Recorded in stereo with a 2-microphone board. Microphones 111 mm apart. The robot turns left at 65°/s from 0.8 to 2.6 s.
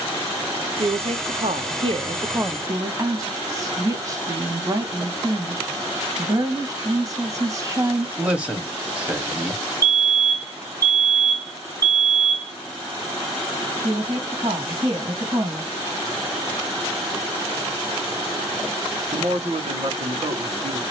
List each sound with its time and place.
0.8 s a woman speaking: 55° right, 0.6 m; by 2.6 s 170° right, 0.6 m
2.7 s a woman speaking: 30° right (ahead or behind), 1.5 m
8.2 s a man speaking: 10° right (ahead or behind), 1.4 m
9.8 s a fire alarm: 30° right (ahead or behind), 1.8 m
13.8 s a woman speaking: 60° right (ahead or behind), 2.0 m
19.1 s a man speaking: 70° right (ahead or behind), 1.3 m